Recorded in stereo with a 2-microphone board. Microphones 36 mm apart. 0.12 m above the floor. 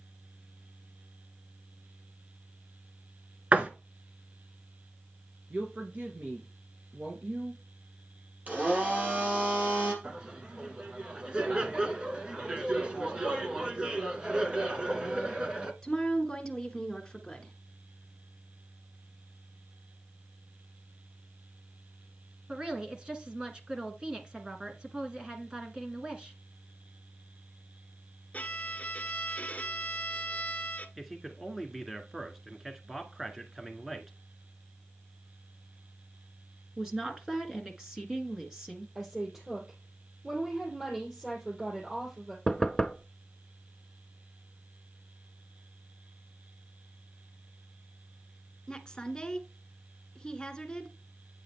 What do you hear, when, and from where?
3.5 s a door slam: 35° right (ahead or behind), 1.0 m
5.5 s a woman speaking: 40° right (ahead or behind), 1.7 m
8.5 s a blender: 45° right (ahead or behind), 3 m
10.0 s laughter: 25° right (ahead or behind), 1.2 m
15.8 s a woman speaking: 15° left (ahead or behind), 1.2 m
22.5 s a woman speaking: 20° right (ahead or behind), 1.4 m
28.3 s a violin: 45° left (ahead or behind), 0.9 m
31.0 s a man speaking: 5° right (ahead or behind), 1.4 m
36.8 s a woman speaking: 10° right (ahead or behind), 1.9 m
39.0 s a woman speaking: 15° right (ahead or behind), 3 m
42.5 s knocking: 15° left (ahead or behind), 0.8 m
48.7 s a woman speaking: 25° left (ahead or behind), 1.1 m